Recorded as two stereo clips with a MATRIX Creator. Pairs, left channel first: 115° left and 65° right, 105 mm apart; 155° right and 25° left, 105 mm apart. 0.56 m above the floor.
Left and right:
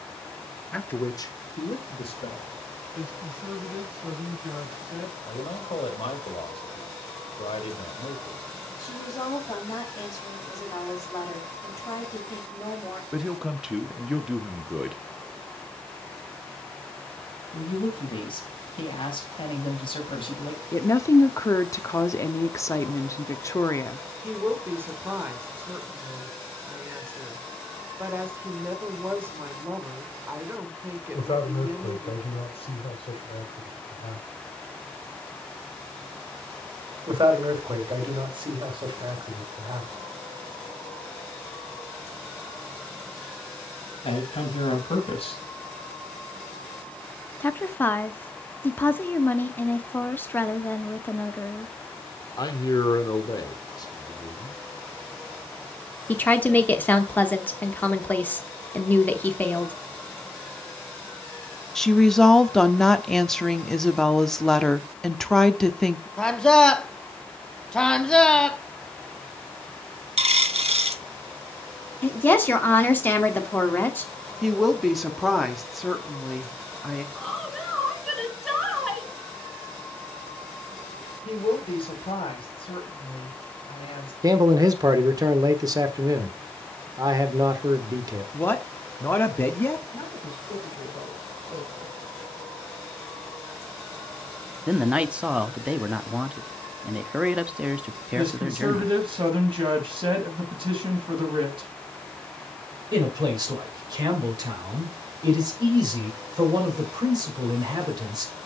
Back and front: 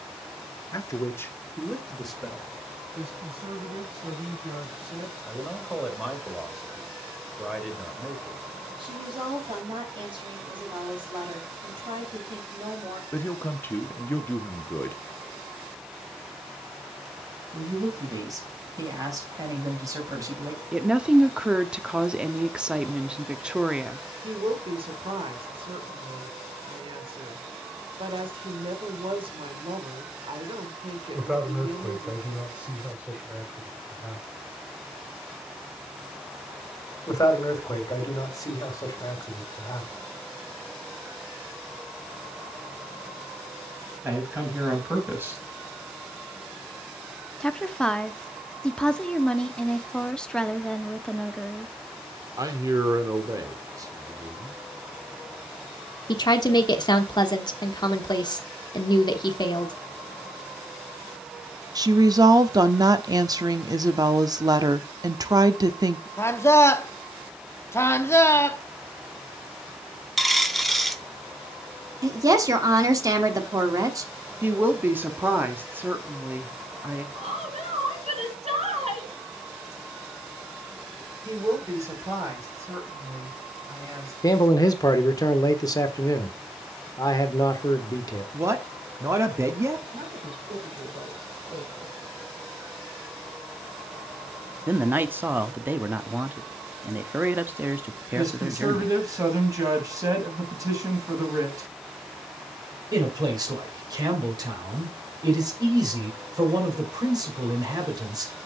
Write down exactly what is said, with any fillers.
after which he lifted the spell. Is conservative something to say? I will not call it my philosophy, for I did not make it. She resolved on not answering Isabella's letter, and tried to think no more. But he'll come too, and you'll do him good. Will you look at these? He asked, handing them to Sir Percy Blake. Yet nothing occurred to cause any excitement in Victoria. You won't be surprised, certainly, I answered. But as he never was my lover, I don't think it Without an earthquake, I do not see how such an accident can happen. Without an earthquake, I do not see how such an accident can happen. I have come here on purpose. Chapter five. Deposit your money in a florist rather than with a notary. I'm here and obey. He tried to make it sound pleasant and commonplace, and knew that he failed. She resolved on not answering Isabella's letter, and tried to think. Time's up! Time's up! Yes, Your Honor, stammered the poor wretch. He will be surprised, certainly. I... Oh no, I'm gonna die! He will be surprised, certainly. I asked. Campbell and his party returned late this afternoon. I have not heard details. What? Not up bed yet? Then the knights saw that they were not wanted, and they hurried upstairs to prepare for their journey. The conservative southern judge said of the petition for the writ. In a place like Campbelltown, it is easy for one of the principal inhabitants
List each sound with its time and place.
0.7 s a man speaking: 170° right, 0.9 m; by 2.5 s 110° left, 1.9 m
2.9 s a woman speaking: 10° left, 4 m
5.3 s a man speaking: 110° left, 2 m
8.8 s a woman speaking: 55° left, 4 m
13.1 s a man speaking: 140° right, 1.0 m
17.5 s a woman speaking: 75° left, 3 m
20.7 s a woman speaking: 95° left, 0.7 m
24.2 s a woman speaking: straight ahead, 1.5 m
31.1 s a man speaking: 100° left, 3.5 m
37.1 s a man speaking: 105° right, 2.5 m
44.0 s a man speaking: 90° left, 3 m
47.4 s a woman speaking: 135° left, 0.8 m
52.4 s a man speaking: 70° left, 1.2 m
56.1 s a woman speaking: straight behind, 1.0 m
61.8 s a woman speaking: 30° left, 0.7 m
66.2 s a man speaking: 175° right, 0.7 m
70.2 s a dropped coin: 70° right, 0.8 m
72.0 s a woman speaking: 50° left, 1.4 m
74.4 s a woman speaking: 20° left, 1.2 m
77.1 s a woman speaking: 25° left, 5.5 m
81.2 s a woman speaking: 80° left, 3.5 m
84.2 s a man speaking: 110° right, 1.2 m
88.3 s a man speaking: 55° left, 1.0 m
89.9 s a man speaking: 45° left, 4.5 m
94.7 s a man speaking: 10° right, 0.6 m
98.2 s a woman speaking: 35° right, 3 m
102.9 s a man speaking: 25° right, 3 m